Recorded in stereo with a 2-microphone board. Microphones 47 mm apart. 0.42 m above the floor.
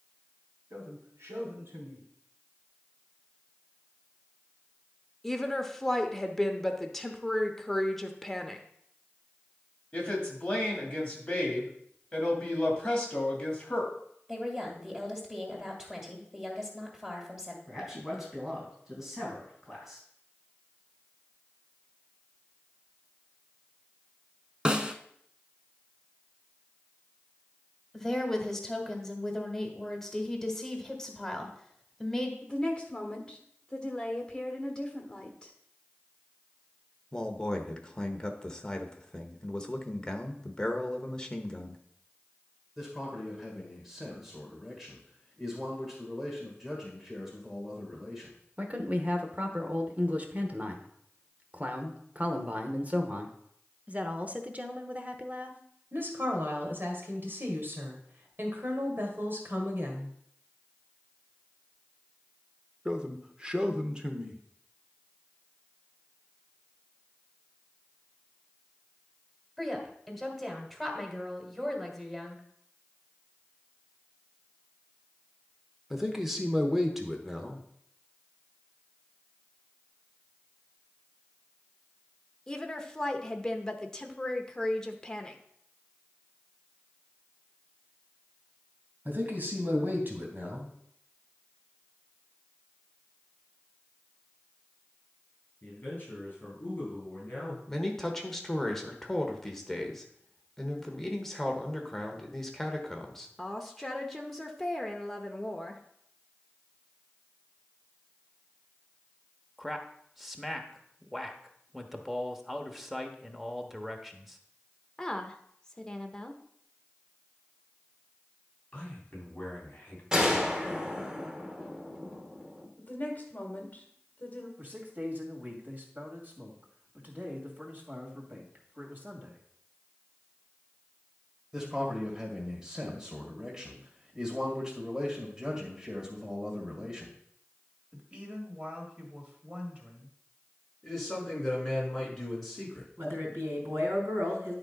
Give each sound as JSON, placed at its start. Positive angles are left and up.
{"t": 0.7, "sound": "a man speaking", "side_deg": -65, "distance_m": 2.5}
{"t": 5.2, "sound": "a woman speaking", "side_deg": 5, "distance_m": 0.9}
{"t": 9.9, "sound": "a woman speaking", "side_deg": 20, "distance_m": 3.0}
{"t": 14.3, "sound": "a woman speaking", "side_deg": -20, "distance_m": 2.0}
{"t": 17.7, "sound": "a man speaking", "side_deg": -5, "distance_m": 4.0}
{"t": 24.6, "sound": "a snare drum", "side_deg": -20, "distance_m": 0.7}
{"t": 27.9, "sound": "a woman speaking", "side_deg": 10, "distance_m": 1.5}
{"t": 32.4, "sound": "a woman speaking", "side_deg": 10, "distance_m": 1.4}
{"t": 37.1, "sound": "a man speaking", "side_deg": 15, "distance_m": 1.0}
{"t": 42.8, "sound": "a man speaking", "side_deg": -5, "distance_m": 1.8}
{"t": 48.6, "sound": "a man speaking", "side_deg": -35, "distance_m": 1.1}
{"t": 53.9, "sound": "a woman speaking", "side_deg": -30, "distance_m": 0.8}
{"t": 55.9, "sound": "a woman speaking", "side_deg": -50, "distance_m": 1.9}
{"t": 62.9, "sound": "a man speaking", "side_deg": -20, "distance_m": 0.8}
{"t": 69.6, "sound": "a woman speaking", "side_deg": 0, "distance_m": 1.8}
{"t": 75.9, "sound": "a man speaking", "side_deg": -5, "distance_m": 1.0}
{"t": 82.5, "sound": "a woman speaking", "side_deg": 15, "distance_m": 0.8}
{"t": 89.0, "sound": "a man speaking", "side_deg": -45, "distance_m": 2.5}
{"t": 95.6, "sound": "a man speaking", "side_deg": 45, "distance_m": 4.5}
{"t": 97.7, "sound": "a man speaking", "side_deg": 5, "distance_m": 1.2}
{"t": 103.4, "sound": "a woman speaking", "side_deg": 0, "distance_m": 0.7}
{"t": 109.6, "sound": "a man speaking", "side_deg": -5, "distance_m": 0.9}
{"t": 115.0, "sound": "a woman speaking", "side_deg": 15, "distance_m": 0.8}
{"t": 118.7, "sound": "a man speaking", "side_deg": 25, "distance_m": 3.5}
{"t": 120.1, "sound": "a gunshot", "side_deg": -15, "distance_m": 1.3}
{"t": 122.8, "sound": "a woman speaking", "side_deg": 35, "distance_m": 1.6}
{"t": 124.6, "sound": "a man speaking", "side_deg": -40, "distance_m": 2.0}
{"t": 131.5, "sound": "a man speaking", "side_deg": -15, "distance_m": 2.0}
{"t": 137.9, "sound": "a man speaking", "side_deg": -30, "distance_m": 2.0}
{"t": 140.8, "sound": "a man speaking", "side_deg": 10, "distance_m": 4.5}
{"t": 143.0, "sound": "a man speaking", "side_deg": -70, "distance_m": 3.5}